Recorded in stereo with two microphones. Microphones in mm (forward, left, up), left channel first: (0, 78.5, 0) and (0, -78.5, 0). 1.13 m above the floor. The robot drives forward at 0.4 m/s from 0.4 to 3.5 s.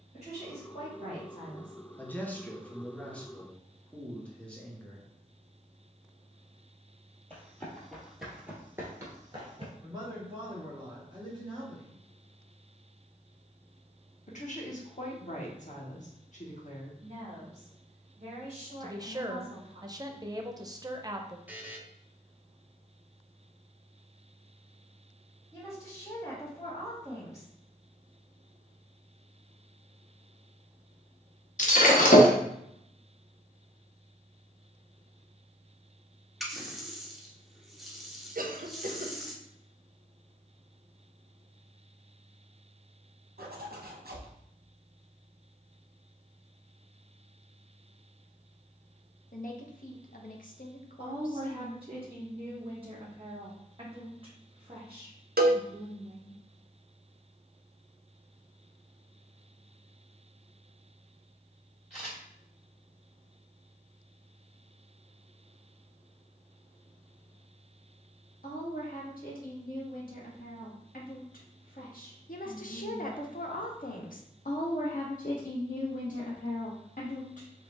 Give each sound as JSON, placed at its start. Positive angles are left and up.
{"t": 0.1, "sound": "a woman speaking", "side_deg": 45, "distance_m": 1.5}
{"t": 2.0, "sound": "a man speaking", "side_deg": 10, "distance_m": 0.7}
{"t": 7.3, "sound": "running footsteps", "side_deg": 10, "distance_m": 2.0}
{"t": 9.8, "sound": "a man speaking", "side_deg": -30, "distance_m": 1.4}
{"t": 14.3, "sound": "a woman speaking", "side_deg": 50, "distance_m": 1.0}
{"t": 17.0, "sound": "a woman speaking", "side_deg": -45, "distance_m": 1.5}
{"t": 18.8, "sound": "a woman speaking", "side_deg": -25, "distance_m": 0.5}
{"t": 21.5, "sound": "a buzzer", "side_deg": -10, "distance_m": 0.6}
{"t": 25.5, "sound": "a woman speaking", "side_deg": 20, "distance_m": 1.6}
{"t": 31.6, "sound": "breaking glass", "side_deg": 55, "distance_m": 0.8}
{"t": 36.4, "sound": "a running tap", "side_deg": 0, "distance_m": 0.7}
{"t": 38.4, "sound": "a cough", "side_deg": -65, "distance_m": 0.7}
{"t": 43.4, "sound": "a zipper", "side_deg": -85, "distance_m": 0.7}
{"t": 49.3, "sound": "a woman speaking", "side_deg": 60, "distance_m": 0.7}
{"t": 51.0, "sound": "a woman speaking", "side_deg": -35, "distance_m": 0.8}
{"t": 55.4, "sound": "a cowbell", "side_deg": -85, "distance_m": 0.5}
{"t": 61.9, "sound": "a camera shutter", "side_deg": 45, "distance_m": 2.5}
{"t": 68.4, "sound": "a woman speaking", "side_deg": 65, "distance_m": 1.3}
{"t": 72.3, "sound": "a woman speaking", "side_deg": 65, "distance_m": 0.7}
{"t": 74.5, "sound": "a woman speaking", "side_deg": 60, "distance_m": 0.6}